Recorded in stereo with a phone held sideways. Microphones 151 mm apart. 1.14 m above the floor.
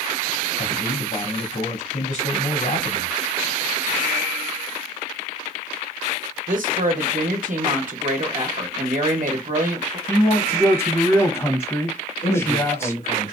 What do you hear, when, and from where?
0.6 s a man speaking: 60° left (ahead or behind), 2.5 m
6.5 s a woman speaking: 60° right (ahead or behind), 0.9 m
10.1 s a man speaking: 15° left (ahead or behind), 1.1 m
12.2 s a man speaking: 75° left (ahead or behind), 1.5 m